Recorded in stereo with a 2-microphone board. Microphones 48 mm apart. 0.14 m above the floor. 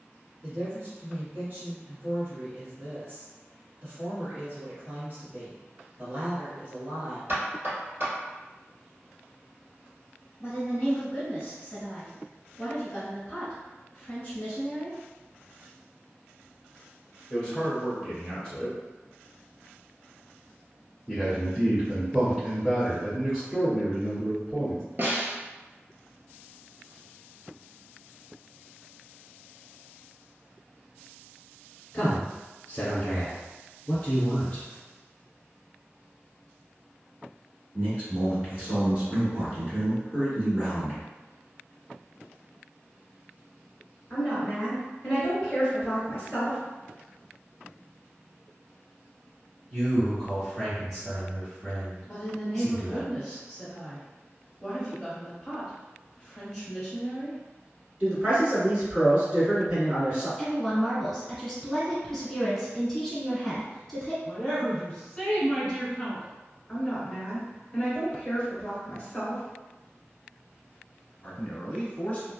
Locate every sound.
0.4 s a woman speaking: 40° right (ahead or behind), 1.8 m
7.3 s knocking: 50° right (ahead or behind), 1.7 m
10.4 s a woman speaking: 15° left (ahead or behind), 1.2 m
17.3 s a man speaking: 15° left (ahead or behind), 1.4 m
21.1 s a man speaking: 10° right (ahead or behind), 1.3 m
25.0 s a snare drum: 50° right (ahead or behind), 0.7 m
31.9 s a man speaking: 25° left (ahead or behind), 1.5 m
37.7 s a man speaking: 20° right (ahead or behind), 1.8 m
44.1 s a woman speaking: 10° left (ahead or behind), 1.8 m
49.7 s a man speaking: 5° left (ahead or behind), 1.9 m
52.1 s a woman speaking: 10° left (ahead or behind), 1.5 m
58.0 s a man speaking: 25° right (ahead or behind), 2.0 m
60.4 s a woman speaking: centre (ahead or behind), 1.4 m
64.2 s a woman speaking: 20° left (ahead or behind), 1.3 m
66.7 s a woman speaking: 25° left (ahead or behind), 1.5 m
71.2 s a man speaking: 30° left (ahead or behind), 1.1 m